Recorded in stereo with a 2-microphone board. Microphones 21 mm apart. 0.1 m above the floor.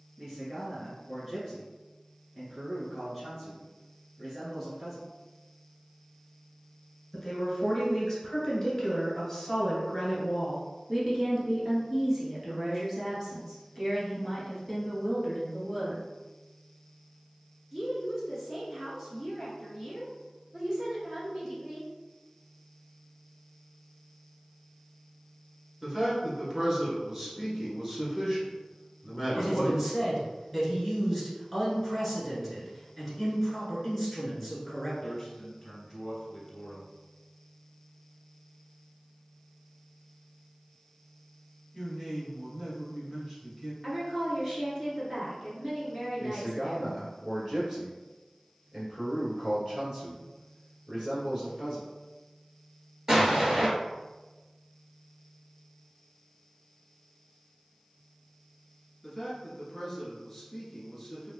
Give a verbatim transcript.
The Cigana, or gypsy, in Peru called chansu, resembles a pheasant. But they were forty leagues perpendicular of solid granite wall. We began to be uneasy at Derosier's absence, fearing he might have been bewildered in the wood. You use the same house year after year? Will you send it back immediately? The fact that the president was speaking was sufficient, no matter It has what been he said that he used unprecedented and improper instruments of correction. Thurston turned joyfully toward him. Your name will never be mentioned again. I recall your shanty at the back and many merry The nights there. Cigana, or gypsy, in Peru called chansu, resembles a pheasant. The fact that the president was speaking was sufficient.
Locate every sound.
0.2 s a man speaking: 5° right (ahead or behind), 1.7 m
7.1 s a woman speaking: 15° left (ahead or behind), 1.1 m
10.9 s a woman speaking: 10° right (ahead or behind), 1.5 m
17.7 s a woman speaking: 15° right (ahead or behind), 1.1 m
20.5 s a woman speaking: 35° right (ahead or behind), 1.8 m
25.8 s a man speaking: 10° right (ahead or behind), 1.1 m
29.3 s a man speaking: 5° right (ahead or behind), 1.1 m
35.0 s a man speaking: 5° left (ahead or behind), 1.2 m
41.7 s a man speaking: 30° right (ahead or behind), 1.5 m
43.8 s a woman speaking: 25° right (ahead or behind), 1.2 m
46.2 s a man speaking: 30° right (ahead or behind), 2.0 m
53.1 s an explosion: 35° right (ahead or behind), 1.2 m
59.0 s a man speaking: 5° left (ahead or behind), 1.2 m